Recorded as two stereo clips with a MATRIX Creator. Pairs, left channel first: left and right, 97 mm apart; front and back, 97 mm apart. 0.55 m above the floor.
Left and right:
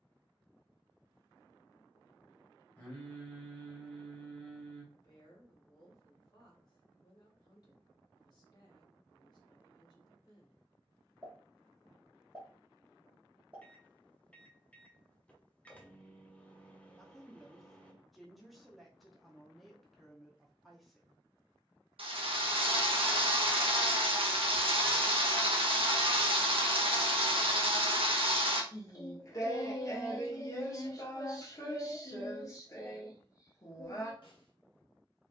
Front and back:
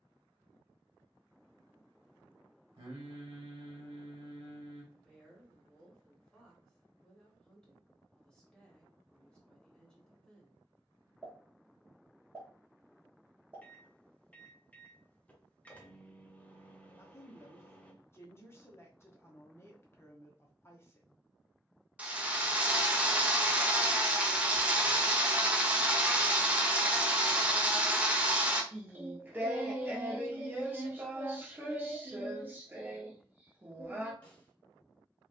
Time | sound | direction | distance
2.8 | singing | 165° left | 1.0 m
4.9 | a woman speaking | 80° left | 1.2 m
11.2 | a pop | 135° right | 1.0 m
13.6 | a microwave | 40° left | 0.5 m
16.9 | a woman speaking | straight ahead | 0.7 m
22.0 | a drill | 105° right | 0.5 m
28.7 | singing | 120° left | 0.7 m
34.2 | a snare drum | 70° left | 1.0 m